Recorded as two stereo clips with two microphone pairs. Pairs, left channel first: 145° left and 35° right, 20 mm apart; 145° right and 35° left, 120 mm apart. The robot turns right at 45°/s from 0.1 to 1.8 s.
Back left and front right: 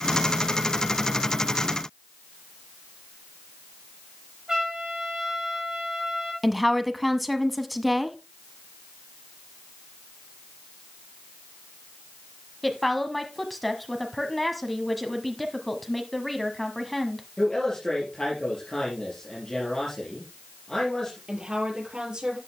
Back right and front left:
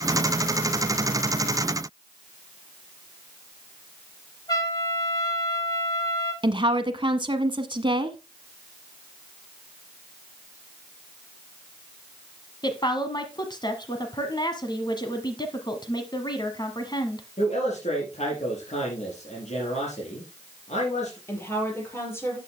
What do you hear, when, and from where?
4.5 s a trumpet: 90° right, 7.5 m
6.4 s a woman speaking: 45° left, 1.3 m
12.6 s a woman speaking: 130° right, 1.4 m
17.4 s a man speaking: 160° right, 5 m
21.3 s a woman speaking: 75° right, 6 m